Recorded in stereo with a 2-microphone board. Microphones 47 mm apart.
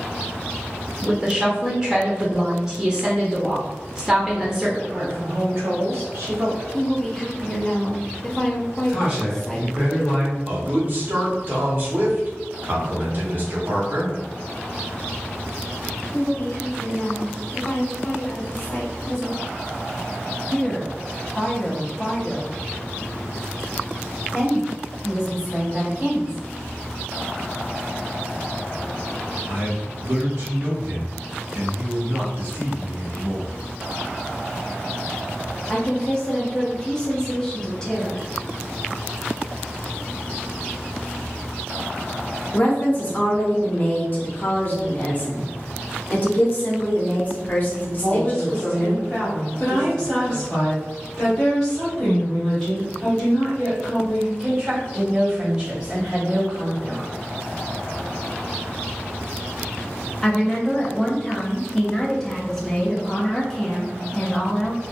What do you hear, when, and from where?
1.0 s a woman speaking: 10° right (ahead or behind), 0.6 m
4.8 s a woman speaking: 50° right (ahead or behind), 1.0 m
6.7 s a woman speaking: 10° left (ahead or behind), 0.6 m
8.9 s a man speaking: 10° right (ahead or behind), 1.3 m
10.5 s a man speaking: 40° right (ahead or behind), 0.9 m
16.1 s a woman speaking: 40° left (ahead or behind), 1.6 m
20.5 s a woman speaking: 25° left (ahead or behind), 0.5 m
24.3 s a woman speaking: 5° right (ahead or behind), 1.9 m
29.5 s a man speaking: 40° right (ahead or behind), 1.1 m
35.7 s a woman speaking: 20° left (ahead or behind), 0.8 m
42.5 s a woman speaking: 35° left (ahead or behind), 0.7 m
48.0 s a woman speaking: 25° left (ahead or behind), 1.2 m
49.6 s a woman speaking: 20° left (ahead or behind), 1.5 m
54.4 s a woman speaking: centre (ahead or behind), 1.5 m
60.2 s a woman speaking: 15° left (ahead or behind), 0.5 m